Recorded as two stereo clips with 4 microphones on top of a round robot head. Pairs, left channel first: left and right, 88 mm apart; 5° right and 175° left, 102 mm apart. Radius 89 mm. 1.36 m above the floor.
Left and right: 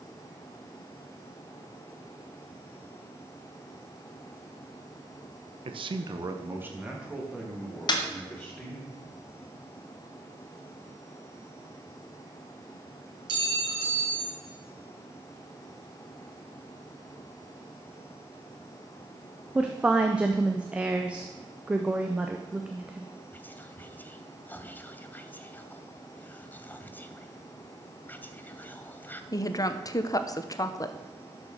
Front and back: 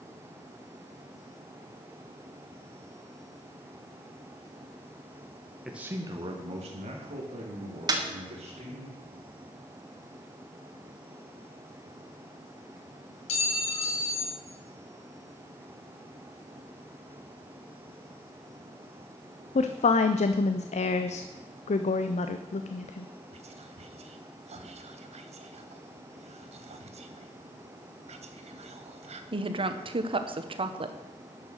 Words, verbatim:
It seemed to her the most natural thing in the world to make a steam. What fine gentleman's airs, Grigori muttered, looking at him. He had drunk two cups of chocolate.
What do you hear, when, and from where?
5.7 s a man speaking: 100° right, 1.3 m; by 8.9 s 170° left, 4.5 m
7.9 s a snare drum: 125° left, 1.4 m
13.3 s a clink: 45° right, 1.3 m
19.6 s a woman speaking: 10° right, 0.5 m
23.3 s whispering: 160° left, 1.3 m
29.3 s a woman speaking: 140° left, 1.1 m